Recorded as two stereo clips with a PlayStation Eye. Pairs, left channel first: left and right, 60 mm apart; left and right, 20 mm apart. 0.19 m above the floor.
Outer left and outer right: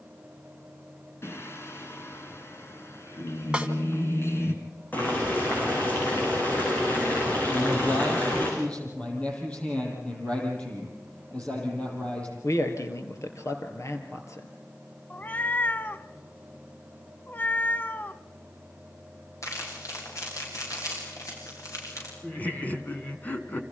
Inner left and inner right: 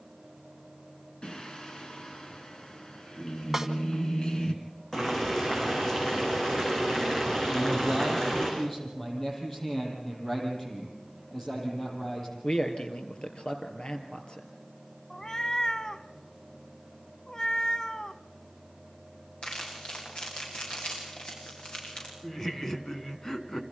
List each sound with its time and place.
1.2 s singing: 50° left (ahead or behind), 2.5 m
3.5 s a snare drum: 15° right (ahead or behind), 1.4 m
4.9 s boiling: 30° left (ahead or behind), 8 m
7.5 s a man speaking: 20° left (ahead or behind), 7.5 m
12.4 s a man speaking: 55° left (ahead or behind), 3.5 m
15.1 s a cat meowing: 35° left (ahead or behind), 0.6 m
19.4 s crumpling: 60° left (ahead or behind), 8.5 m
22.2 s laughter: 30° left (ahead or behind), 1.7 m